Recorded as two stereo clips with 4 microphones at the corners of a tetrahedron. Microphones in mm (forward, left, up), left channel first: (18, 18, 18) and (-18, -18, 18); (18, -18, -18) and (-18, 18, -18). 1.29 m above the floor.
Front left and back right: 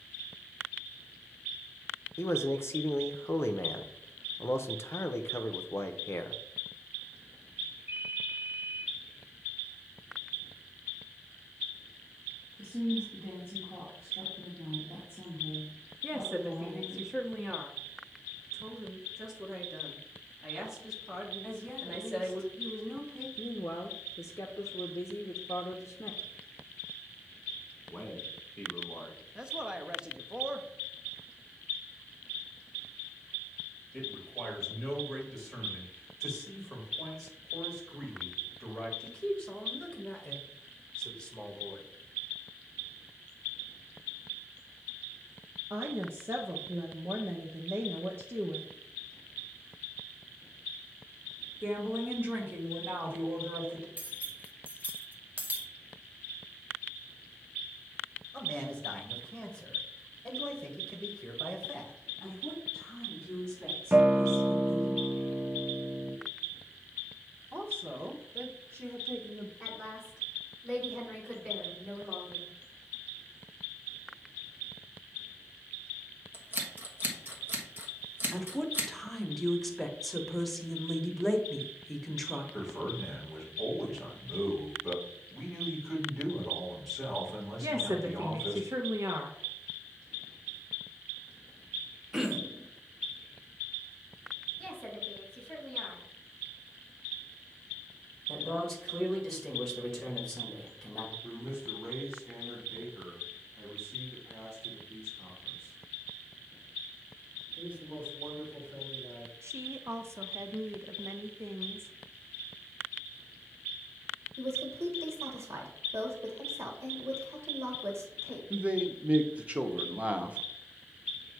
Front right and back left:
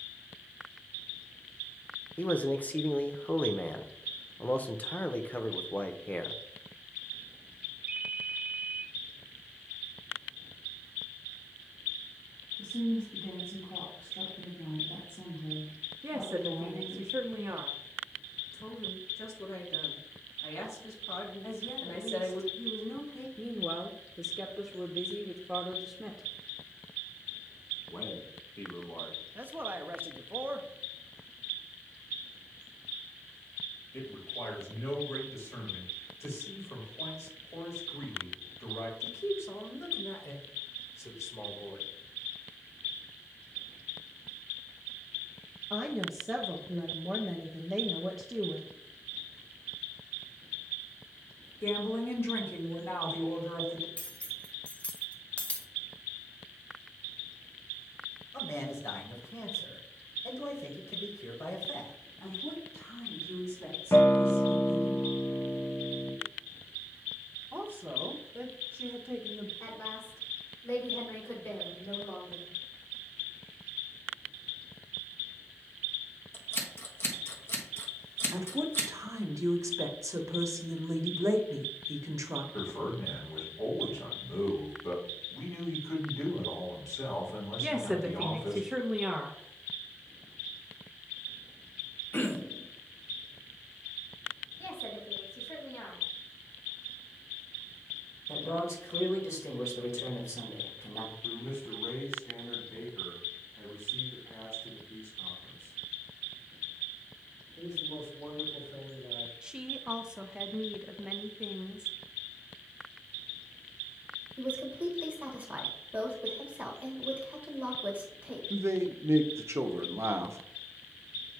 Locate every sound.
2.2 s a man speaking: 15° left, 0.6 m
7.9 s a ringtone: 165° right, 0.5 m
12.6 s a woman speaking: 75° right, 1.9 m
16.0 s a woman speaking: 145° left, 0.6 m
18.5 s a woman speaking: 55° right, 1.5 m
21.4 s a woman speaking: 35° right, 3.5 m
23.4 s a woman speaking: 55° left, 0.6 m
27.9 s a man speaking: 10° right, 1.5 m
29.4 s a man speaking: 160° left, 0.7 m
33.9 s a man speaking: 40° right, 3 m
39.0 s a man speaking: 25° right, 1.4 m
45.7 s a woman speaking: 140° right, 0.6 m
51.6 s a woman speaking: 80° right, 1.7 m
54.0 s cutlery clinking: 95° right, 0.7 m
58.3 s a man speaking: 25° right, 1.6 m
62.2 s a woman speaking: 30° right, 2.5 m
63.9 s a guitar: 70° right, 0.7 m
67.5 s a woman speaking: 170° right, 1.0 m
69.6 s a woman speaking: 55° right, 3 m
76.3 s scissors: 80° right, 1.2 m
78.3 s a woman speaking: 130° left, 0.9 m
82.5 s a man speaking: 45° right, 2 m
87.6 s a woman speaking: 145° right, 0.8 m
92.1 s throat clearing: 60° right, 0.9 m
94.6 s a woman speaking: 35° right, 2.5 m
98.3 s a man speaking: 35° right, 2 m
101.2 s a man speaking: 50° right, 2.5 m
107.6 s a man speaking: 70° right, 2.5 m
109.4 s a woman speaking: 155° right, 0.7 m
114.4 s a woman speaking: 165° right, 1.3 m
118.5 s a man speaking: 160° left, 0.8 m